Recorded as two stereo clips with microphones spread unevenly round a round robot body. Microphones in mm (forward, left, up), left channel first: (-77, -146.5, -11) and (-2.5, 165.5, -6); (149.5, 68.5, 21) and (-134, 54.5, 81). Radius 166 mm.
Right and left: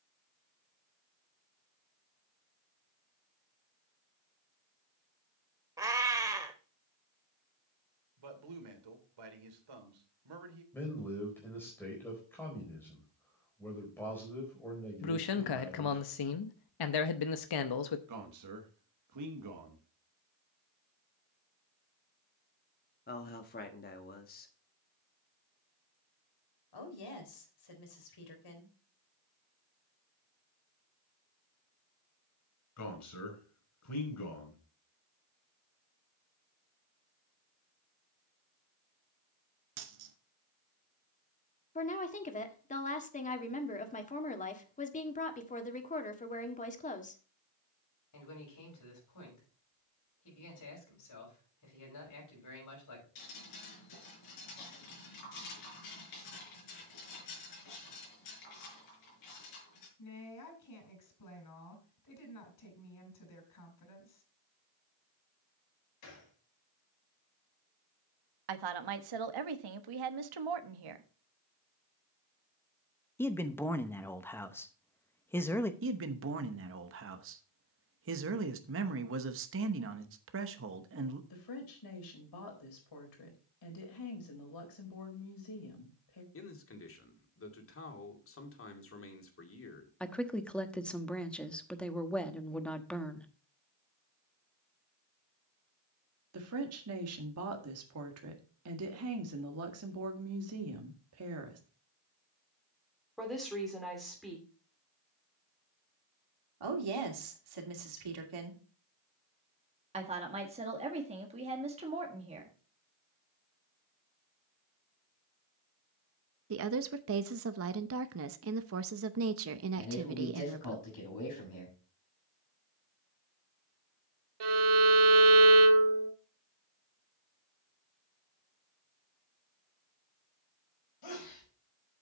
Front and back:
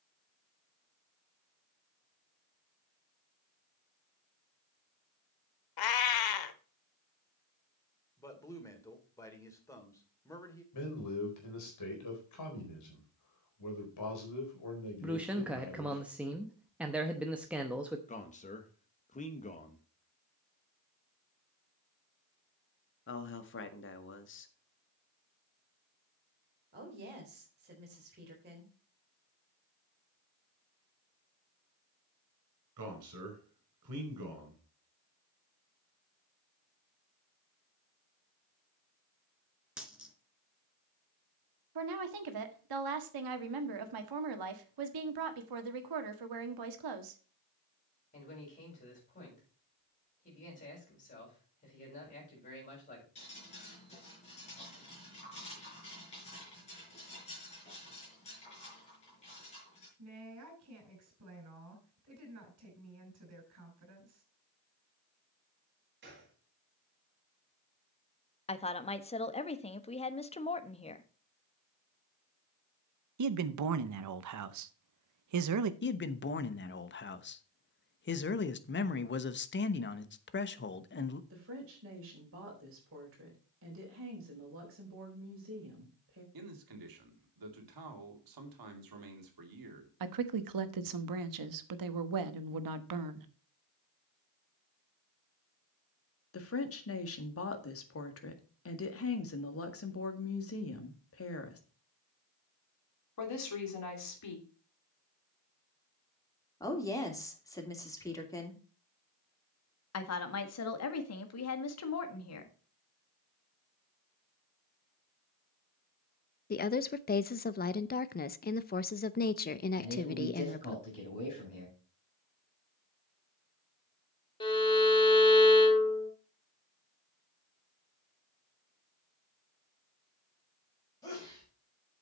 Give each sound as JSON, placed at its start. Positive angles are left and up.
{"t": 5.8, "sound": "a cat meowing", "azimuth_deg": 0, "distance_m": 1.0}
{"t": 8.2, "sound": "a man speaking", "azimuth_deg": 80, "distance_m": 2.5}
{"t": 10.7, "sound": "a man speaking", "azimuth_deg": -20, "distance_m": 4.0}
{"t": 15.0, "sound": "a man speaking", "azimuth_deg": -85, "distance_m": 0.7}
{"t": 18.1, "sound": "a man speaking", "azimuth_deg": 55, "distance_m": 1.3}
{"t": 23.1, "sound": "a man speaking", "azimuth_deg": -40, "distance_m": 1.3}
{"t": 26.7, "sound": "a woman speaking", "azimuth_deg": -115, "distance_m": 3.5}
{"t": 32.8, "sound": "a man speaking", "azimuth_deg": -140, "distance_m": 4.5}
{"t": 39.8, "sound": "a dropped coin", "azimuth_deg": 100, "distance_m": 1.9}
{"t": 41.8, "sound": "a woman speaking", "azimuth_deg": -170, "distance_m": 1.6}
{"t": 48.1, "sound": "a man speaking", "azimuth_deg": -60, "distance_m": 6.0}
{"t": 53.1, "sound": "dripping", "azimuth_deg": -70, "distance_m": 5.0}
{"t": 60.0, "sound": "a woman speaking", "azimuth_deg": -135, "distance_m": 5.0}
{"t": 66.0, "sound": "a gunshot", "azimuth_deg": -115, "distance_m": 4.5}
{"t": 68.5, "sound": "a woman speaking", "azimuth_deg": 65, "distance_m": 1.1}
{"t": 73.2, "sound": "a man speaking", "azimuth_deg": 175, "distance_m": 0.8}
{"t": 75.8, "sound": "a man speaking", "azimuth_deg": 30, "distance_m": 1.0}
{"t": 81.3, "sound": "a woman speaking", "azimuth_deg": -125, "distance_m": 4.5}
{"t": 86.3, "sound": "a man speaking", "azimuth_deg": -150, "distance_m": 2.5}
{"t": 90.0, "sound": "a woman speaking", "azimuth_deg": 170, "distance_m": 1.2}
{"t": 96.3, "sound": "a woman speaking", "azimuth_deg": 30, "distance_m": 1.8}
{"t": 103.2, "sound": "a woman speaking", "azimuth_deg": -15, "distance_m": 3.0}
{"t": 106.6, "sound": "a woman speaking", "azimuth_deg": 80, "distance_m": 3.0}
{"t": 109.9, "sound": "a woman speaking", "azimuth_deg": 5, "distance_m": 1.6}
{"t": 116.5, "sound": "a woman speaking", "azimuth_deg": 40, "distance_m": 0.7}
{"t": 119.8, "sound": "a man speaking", "azimuth_deg": -65, "distance_m": 6.0}
{"t": 124.4, "sound": "a violin", "azimuth_deg": 75, "distance_m": 2.0}
{"t": 131.0, "sound": "a sneeze", "azimuth_deg": -75, "distance_m": 5.0}